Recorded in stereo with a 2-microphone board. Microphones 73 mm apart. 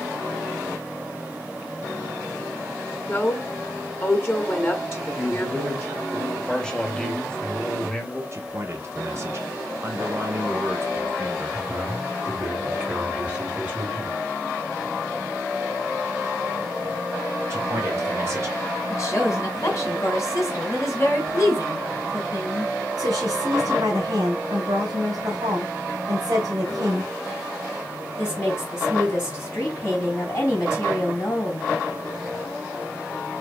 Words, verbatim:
So, Ojo went up to the rear porch. Partial I D from the little handle. She pointed to the message, underlining the words with her finger. Could be a character situation. She pointed to the message. It shows an affection for her sister that is very pleasing, said Payne. So she seized her by the hand and brought her into the hall, and said to the king, "This makes the smoothest street paving of any material known."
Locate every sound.
3.1 s a woman speaking: 30° left (ahead or behind), 1.1 m
5.2 s a man speaking: 10° left (ahead or behind), 1.9 m
8.3 s a man speaking: 40° right (ahead or behind), 1.0 m
11.5 s a man speaking: 20° right (ahead or behind), 3 m
17.5 s a man speaking: 35° right (ahead or behind), 2.5 m
18.9 s a woman speaking: 45° left (ahead or behind), 2 m
23.0 s a woman speaking: 60° right (ahead or behind), 1.6 m
28.2 s a woman speaking: 35° left (ahead or behind), 2.5 m